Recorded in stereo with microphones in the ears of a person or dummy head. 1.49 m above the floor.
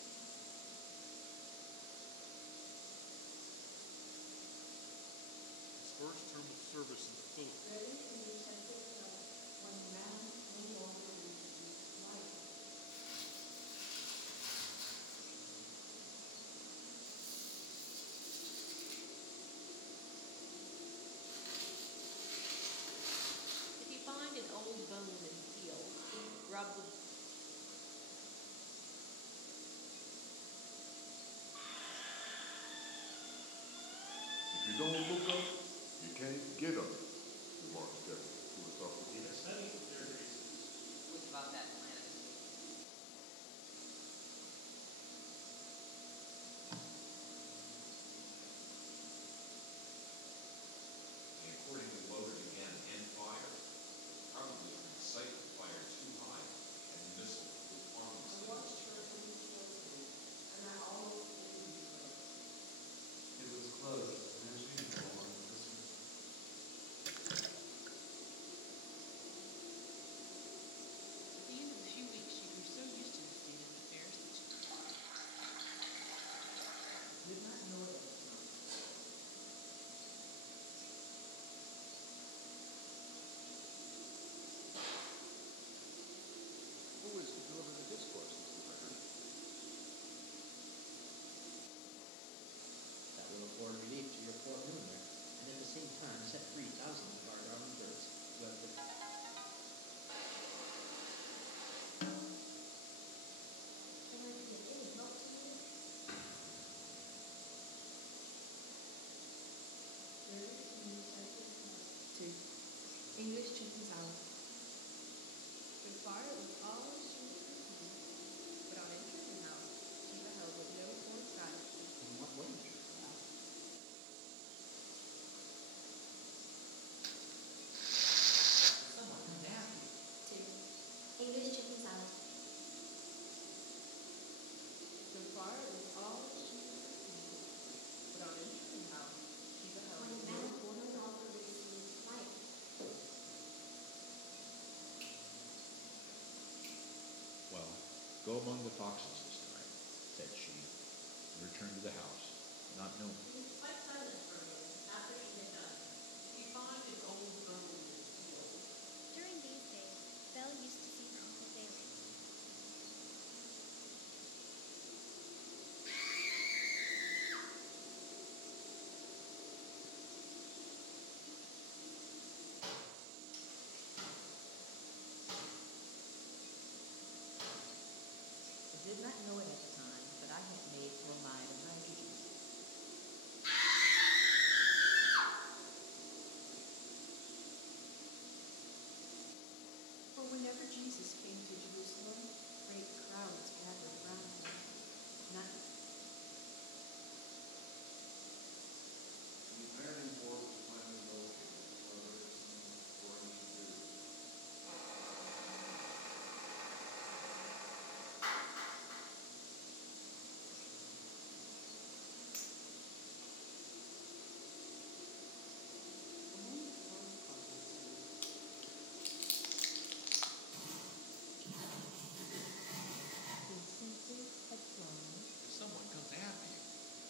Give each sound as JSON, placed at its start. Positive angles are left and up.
{"t": 5.8, "sound": "a man speaking", "side_deg": 75, "distance_m": 0.6}
{"t": 7.6, "sound": "a woman speaking", "side_deg": 60, "distance_m": 4.5}
{"t": 9.6, "sound": "a woman speaking", "side_deg": -55, "distance_m": 2.5}
{"t": 12.8, "sound": "a crack", "side_deg": 50, "distance_m": 4.5}
{"t": 17.1, "sound": "a squeak", "side_deg": -55, "distance_m": 3.0}
{"t": 21.2, "sound": "a crack", "side_deg": -15, "distance_m": 3.0}
{"t": 23.8, "sound": "a woman speaking", "side_deg": -10, "distance_m": 1.0}
{"t": 25.9, "sound": "dishes clattering", "side_deg": -20, "distance_m": 2.5}
{"t": 31.6, "sound": "a squeak", "side_deg": 5, "distance_m": 0.9}
{"t": 34.5, "sound": "a man speaking", "side_deg": 10, "distance_m": 1.2}
{"t": 39.1, "sound": "a man speaking", "side_deg": -65, "distance_m": 2.0}
{"t": 41.0, "sound": "a man speaking", "side_deg": 5, "distance_m": 2.5}
{"t": 46.7, "sound": "tape being pulled", "side_deg": -20, "distance_m": 0.5}
{"t": 51.4, "sound": "a man speaking", "side_deg": 35, "distance_m": 3.0}
{"t": 58.3, "sound": "a woman speaking", "side_deg": -65, "distance_m": 3.5}
{"t": 63.4, "sound": "a man speaking", "side_deg": 10, "distance_m": 3.0}
{"t": 64.8, "sound": "dripping", "side_deg": -60, "distance_m": 0.6}
{"t": 71.4, "sound": "a woman speaking", "side_deg": 65, "distance_m": 0.8}
{"t": 74.5, "sound": "a running tap", "side_deg": -30, "distance_m": 1.8}
{"t": 77.1, "sound": "a woman speaking", "side_deg": 80, "distance_m": 1.7}
{"t": 78.5, "sound": "cutlery clinking", "side_deg": -75, "distance_m": 2.0}
{"t": 84.7, "sound": "a gunshot", "side_deg": -35, "distance_m": 1.5}
{"t": 87.0, "sound": "a man speaking", "side_deg": -20, "distance_m": 0.6}
{"t": 93.2, "sound": "a man speaking", "side_deg": -35, "distance_m": 0.6}
{"t": 98.8, "sound": "a ringtone", "side_deg": -25, "distance_m": 0.7}
{"t": 100.1, "sound": "a drawer", "side_deg": -20, "distance_m": 1.4}
{"t": 102.0, "sound": "a snare drum", "side_deg": 40, "distance_m": 0.8}
{"t": 104.0, "sound": "a woman speaking", "side_deg": 90, "distance_m": 2.5}
{"t": 106.1, "sound": "an explosion", "side_deg": 80, "distance_m": 2.0}
{"t": 110.2, "sound": "a woman speaking", "side_deg": 40, "distance_m": 2.0}
{"t": 112.1, "sound": "a woman speaking", "side_deg": -45, "distance_m": 1.0}
{"t": 115.8, "sound": "a woman speaking", "side_deg": -40, "distance_m": 0.9}
{"t": 122.0, "sound": "a man speaking", "side_deg": -5, "distance_m": 1.0}
{"t": 127.0, "sound": "crumpling", "side_deg": -50, "distance_m": 0.6}
{"t": 128.8, "sound": "a man speaking", "side_deg": -65, "distance_m": 1.2}
{"t": 130.3, "sound": "a woman speaking", "side_deg": -65, "distance_m": 1.6}
{"t": 135.1, "sound": "a woman speaking", "side_deg": 20, "distance_m": 1.8}
{"t": 140.0, "sound": "a woman speaking", "side_deg": -55, "distance_m": 2.0}
{"t": 142.8, "sound": "a finger snap", "side_deg": -55, "distance_m": 3.0}
{"t": 147.5, "sound": "a man speaking", "side_deg": 5, "distance_m": 0.6}
{"t": 153.2, "sound": "a woman speaking", "side_deg": 70, "distance_m": 3.0}
{"t": 156.2, "sound": "a woman speaking", "side_deg": 85, "distance_m": 2.5}
{"t": 159.1, "sound": "a woman speaking", "side_deg": 40, "distance_m": 0.6}
{"t": 165.8, "sound": "a scream", "side_deg": 50, "distance_m": 1.8}
{"t": 172.6, "sound": "a door slam", "side_deg": -55, "distance_m": 4.5}
{"t": 178.7, "sound": "a woman speaking", "side_deg": -55, "distance_m": 0.8}
{"t": 183.4, "sound": "a scream", "side_deg": 55, "distance_m": 4.5}
{"t": 190.2, "sound": "a woman speaking", "side_deg": 80, "distance_m": 1.0}
{"t": 194.4, "sound": "a cupboard door", "side_deg": 50, "distance_m": 4.5}
{"t": 199.4, "sound": "a man speaking", "side_deg": -50, "distance_m": 3.0}
{"t": 204.7, "sound": "a squeak", "side_deg": -20, "distance_m": 3.0}
{"t": 208.2, "sound": "a clap", "side_deg": 15, "distance_m": 4.0}
{"t": 212.3, "sound": "a clink", "side_deg": 10, "distance_m": 1.7}
{"t": 216.3, "sound": "a woman speaking", "side_deg": 10, "distance_m": 1.0}
{"t": 218.2, "sound": "chewing", "side_deg": 10, "distance_m": 0.5}
{"t": 220.5, "sound": "writing", "side_deg": -30, "distance_m": 4.0}
{"t": 223.5, "sound": "a woman speaking", "side_deg": 30, "distance_m": 0.6}
{"t": 225.4, "sound": "a man speaking", "side_deg": 55, "distance_m": 1.1}